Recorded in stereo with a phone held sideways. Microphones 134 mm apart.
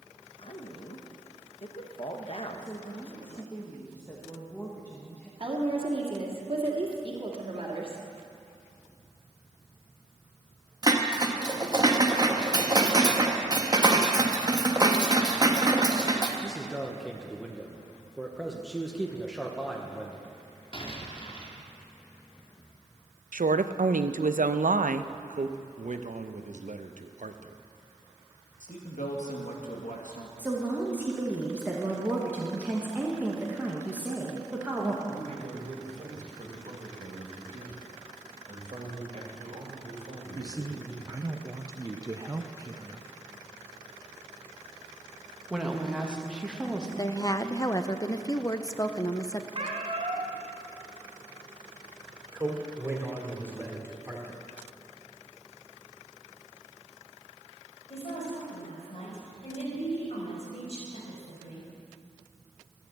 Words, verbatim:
I mean, it could fall down. So perhaps something used said Lord Warburton. Eleanor's uneasiness was at least equal to her mother's. Missus Darling came to the window, for at present she was keeping a sharp eye on Wendy. Short of owning to his own lie, Hope went on with his letter to Arthur. Susan Bellison went to Blackstone. So long as he believes that Lord Warburton pretends anything of the kind you say, Papa won't mind. You see, I don't want you to help him. When Ellen asked, she fell asleep. There had, however, been a few words spoken on the subject. Hope went on with his letter to Arthur. He saw something last night, and didn't he be honest speech?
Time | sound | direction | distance
0.4 | a man speaking | 45° left (ahead or behind) | 1.1 m
2.6 | a woman speaking | 15° left (ahead or behind) | 1.5 m
5.4 | a woman speaking | 45° right (ahead or behind) | 1.9 m
10.8 | dishes clattering | 30° right (ahead or behind) | 1.0 m
16.4 | a man speaking | centre (ahead or behind) | 0.9 m
20.7 | an explosion | 40° left (ahead or behind) | 1.6 m
23.3 | a woman speaking | 85° right | 0.5 m
25.3 | a man speaking | 65° right (ahead or behind) | 0.7 m
28.6 | a man speaking | 70° left (ahead or behind) | 2.0 m
30.4 | a woman speaking | 10° right (ahead or behind) | 1.4 m
35.1 | a man speaking | 60° right (ahead or behind) | 2 m
40.4 | a man speaking | 30° right (ahead or behind) | 0.7 m
45.5 | a woman speaking | 5° right (ahead or behind) | 1.5 m
47.0 | a woman speaking | 25° left (ahead or behind) | 0.6 m
49.5 | a cat meowing | 50° right (ahead or behind) | 2 m
52.3 | a man speaking | 15° right (ahead or behind) | 2.5 m
57.9 | a woman speaking | 50° left (ahead or behind) | 5 m